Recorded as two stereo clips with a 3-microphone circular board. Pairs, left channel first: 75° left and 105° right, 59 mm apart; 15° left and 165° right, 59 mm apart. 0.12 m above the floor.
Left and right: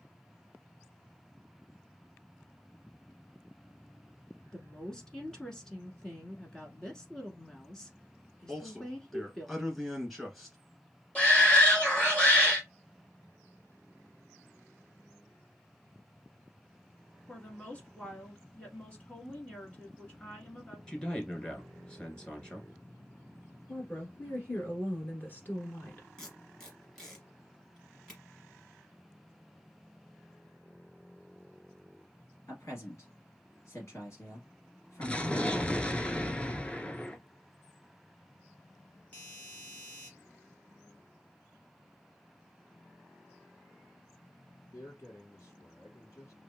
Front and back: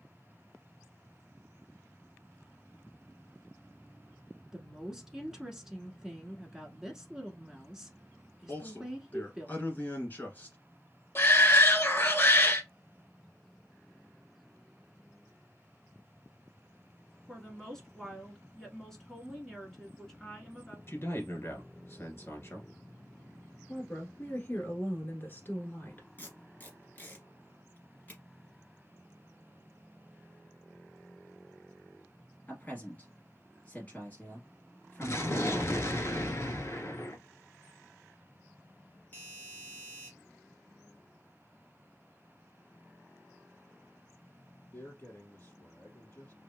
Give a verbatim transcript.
The most interesting thing about this little mouse is also, the way he they're built. Utterly unjust. For the most wild, yet most homely narrative which I am about to... You died, no doubt, said Sancho. Barbara, we are here alone in the still night. A present, said Trisdale. From They're getting the swag and just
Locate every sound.
4.5 s a woman speaking: 135° left, 1.1 m
8.5 s a man speaking: 15° right, 1.6 m
11.2 s a shout: 15° left, 1.4 m
17.3 s a woman speaking: 85° left, 1.4 m
20.9 s a man speaking: 10° left, 1.4 m
23.7 s a woman speaking: 40° left, 1.5 m
26.2 s tape being pulled: straight ahead, 1.8 m
32.5 s a man speaking: 75° left, 1.9 m
35.0 s an explosion: 5° left, 0.6 m
39.1 s a doorbell: 35° left, 2 m
44.7 s a man speaking: 65° left, 2 m